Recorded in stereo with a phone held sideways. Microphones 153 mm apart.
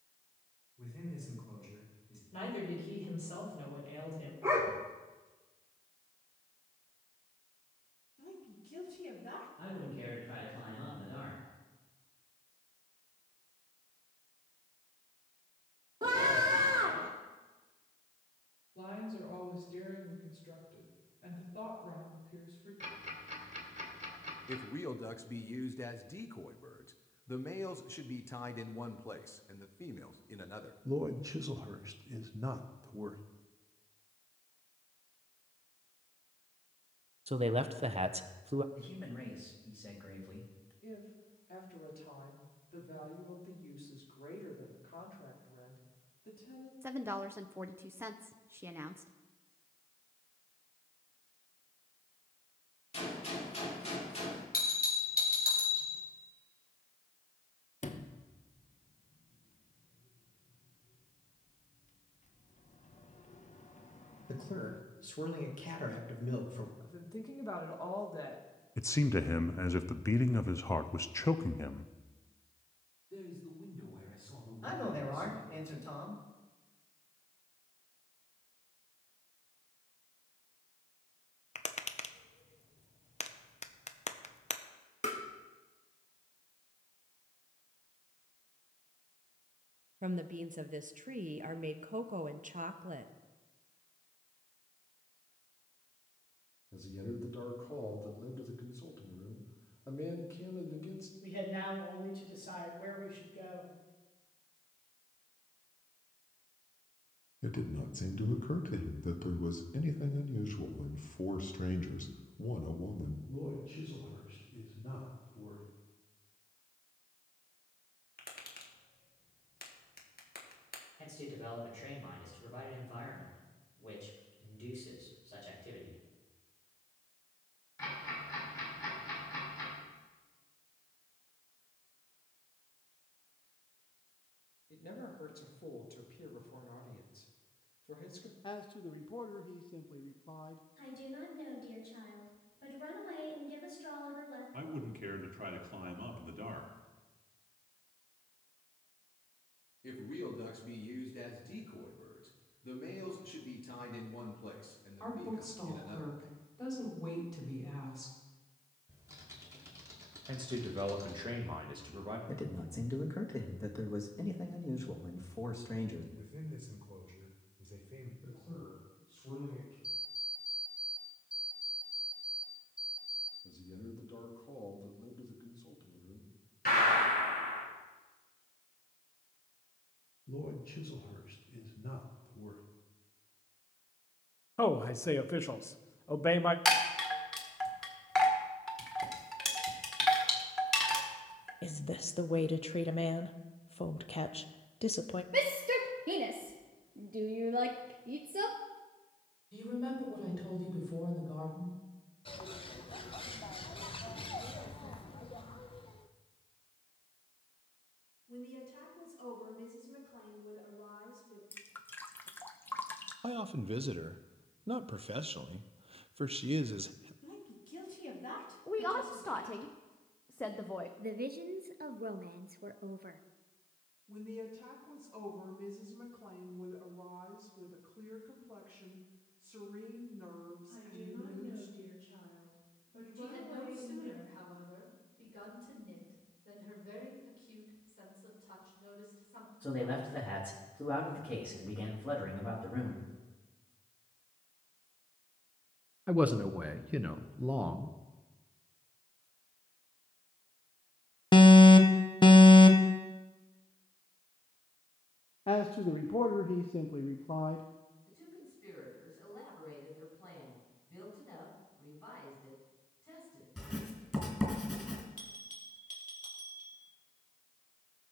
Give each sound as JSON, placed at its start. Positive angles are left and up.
{"t": 0.8, "sound": "a man speaking", "side_deg": 25, "distance_m": 5.0}
{"t": 2.3, "sound": "a woman speaking", "side_deg": 50, "distance_m": 6.0}
{"t": 4.4, "sound": "a dog barking", "side_deg": -20, "distance_m": 2.5}
{"t": 8.2, "sound": "a woman speaking", "side_deg": 80, "distance_m": 5.0}
{"t": 9.6, "sound": "a man speaking", "side_deg": 55, "distance_m": 5.5}
{"t": 16.0, "sound": "a scream", "side_deg": -30, "distance_m": 3.5}
{"t": 18.8, "sound": "a woman speaking", "side_deg": 90, "distance_m": 4.5}
{"t": 22.8, "sound": "ticking", "side_deg": -50, "distance_m": 2.0}
{"t": 24.5, "sound": "a man speaking", "side_deg": 15, "distance_m": 0.9}
{"t": 30.9, "sound": "a man speaking", "side_deg": -20, "distance_m": 0.9}
{"t": 37.3, "sound": "a man speaking", "side_deg": -45, "distance_m": 0.7}
{"t": 38.7, "sound": "a man speaking", "side_deg": 15, "distance_m": 3.5}
{"t": 40.8, "sound": "a woman speaking", "side_deg": 75, "distance_m": 3.0}
{"t": 46.8, "sound": "a woman speaking", "side_deg": -15, "distance_m": 0.6}
{"t": 52.9, "sound": "a gunshot", "side_deg": 45, "distance_m": 2.0}
{"t": 54.5, "sound": "a bell", "side_deg": 80, "distance_m": 3.5}
{"t": 57.8, "sound": "a sliding door", "side_deg": 50, "distance_m": 0.8}
{"t": 64.3, "sound": "a man speaking", "side_deg": 60, "distance_m": 1.9}
{"t": 66.8, "sound": "a woman speaking", "side_deg": 25, "distance_m": 1.7}
{"t": 68.8, "sound": "a man speaking", "side_deg": 15, "distance_m": 0.6}
{"t": 73.1, "sound": "a man speaking", "side_deg": 35, "distance_m": 5.0}
{"t": 74.6, "sound": "a man speaking", "side_deg": 20, "distance_m": 3.5}
{"t": 81.5, "sound": "tapping", "side_deg": 45, "distance_m": 0.6}
{"t": 85.0, "sound": "tapping", "side_deg": 50, "distance_m": 1.3}
{"t": 90.0, "sound": "a woman speaking", "side_deg": -55, "distance_m": 0.7}
{"t": 96.7, "sound": "a man speaking", "side_deg": 20, "distance_m": 3.0}
{"t": 101.2, "sound": "a man speaking", "side_deg": 85, "distance_m": 5.0}
{"t": 107.4, "sound": "a man speaking", "side_deg": 60, "distance_m": 1.2}
{"t": 113.3, "sound": "a man speaking", "side_deg": 55, "distance_m": 3.0}
{"t": 118.2, "sound": "tapping", "side_deg": 80, "distance_m": 1.6}
{"t": 121.0, "sound": "a man speaking", "side_deg": 50, "distance_m": 6.0}
{"t": 127.8, "sound": "ticking", "side_deg": 25, "distance_m": 6.5}
{"t": 134.7, "sound": "a man speaking", "side_deg": 80, "distance_m": 2.0}
{"t": 138.4, "sound": "a man speaking", "side_deg": 30, "distance_m": 0.8}
{"t": 140.8, "sound": "a woman speaking", "side_deg": 85, "distance_m": 5.5}
{"t": 144.5, "sound": "a man speaking", "side_deg": -60, "distance_m": 1.4}
{"t": 149.8, "sound": "a man speaking", "side_deg": 75, "distance_m": 2.5}
{"t": 155.0, "sound": "a woman speaking", "side_deg": 25, "distance_m": 5.5}
{"t": 158.9, "sound": "typing on a keyboard", "side_deg": -20, "distance_m": 2.5}
{"t": 160.3, "sound": "a man speaking", "side_deg": -30, "distance_m": 1.8}
{"t": 162.3, "sound": "a man speaking", "side_deg": 20, "distance_m": 1.8}
{"t": 166.1, "sound": "a man speaking", "side_deg": -35, "distance_m": 3.5}
{"t": 168.2, "sound": "a man speaking", "side_deg": 30, "distance_m": 7.0}
{"t": 169.8, "sound": "an alarm clock", "side_deg": 25, "distance_m": 2.0}
{"t": 173.4, "sound": "a man speaking", "side_deg": 25, "distance_m": 2.0}
{"t": 176.7, "sound": "a gunshot", "side_deg": 80, "distance_m": 4.0}
{"t": 180.3, "sound": "a man speaking", "side_deg": 75, "distance_m": 1.3}
{"t": 184.6, "sound": "a man speaking", "side_deg": 20, "distance_m": 0.6}
{"t": 186.7, "sound": "a chime", "side_deg": 5, "distance_m": 2.0}
{"t": 191.6, "sound": "a woman speaking", "side_deg": 40, "distance_m": 0.7}
{"t": 195.3, "sound": "a shout", "side_deg": -65, "distance_m": 0.7}
{"t": 199.5, "sound": "a woman speaking", "side_deg": 30, "distance_m": 7.0}
{"t": 202.2, "sound": "a bird", "side_deg": 35, "distance_m": 0.7}
{"t": 208.3, "sound": "a woman speaking", "side_deg": 80, "distance_m": 4.5}
{"t": 211.5, "sound": "dripping", "side_deg": 10, "distance_m": 0.7}
{"t": 213.2, "sound": "a man speaking", "side_deg": -40, "distance_m": 0.5}
{"t": 217.2, "sound": "a woman speaking", "side_deg": 60, "distance_m": 2.5}
{"t": 218.7, "sound": "a woman speaking", "side_deg": 15, "distance_m": 0.7}
{"t": 221.0, "sound": "a woman speaking", "side_deg": -80, "distance_m": 0.7}
{"t": 224.1, "sound": "a woman speaking", "side_deg": -5, "distance_m": 2.5}
{"t": 230.7, "sound": "a woman speaking", "side_deg": 80, "distance_m": 3.0}
{"t": 233.2, "sound": "a woman speaking", "side_deg": 75, "distance_m": 6.0}
{"t": 239.6, "sound": "a man speaking", "side_deg": 10, "distance_m": 3.0}
{"t": 246.1, "sound": "a man speaking", "side_deg": -10, "distance_m": 0.7}
{"t": 251.3, "sound": "an alarm", "side_deg": 30, "distance_m": 0.7}
{"t": 255.5, "sound": "a man speaking", "side_deg": 40, "distance_m": 0.6}
{"t": 258.1, "sound": "a woman speaking", "side_deg": 25, "distance_m": 7.0}
{"t": 263.6, "sound": "writing", "side_deg": 0, "distance_m": 3.0}
{"t": 265.2, "sound": "a bell", "side_deg": 55, "distance_m": 2.0}